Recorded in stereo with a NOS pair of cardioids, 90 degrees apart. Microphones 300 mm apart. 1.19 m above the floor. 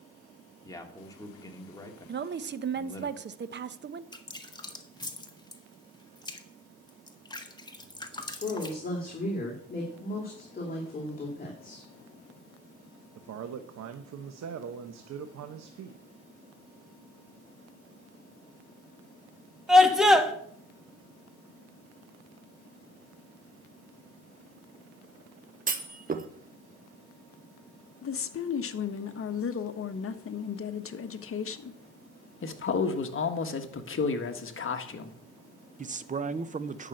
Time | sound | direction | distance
0.6 | a man speaking | 10° left | 2.5 m
2.1 | a woman speaking | 35° right | 0.9 m
4.1 | dripping | 15° left | 1.5 m
8.3 | a woman speaking | 30° left | 3 m
13.2 | a man speaking | 60° right | 1.1 m
19.7 | a scream | straight ahead | 1.9 m
25.7 | a clunk | 30° right | 1.1 m
28.0 | a woman speaking | 45° left | 1.3 m
32.4 | a man speaking | 45° left | 1.6 m
35.8 | a man speaking | 25° right | 0.9 m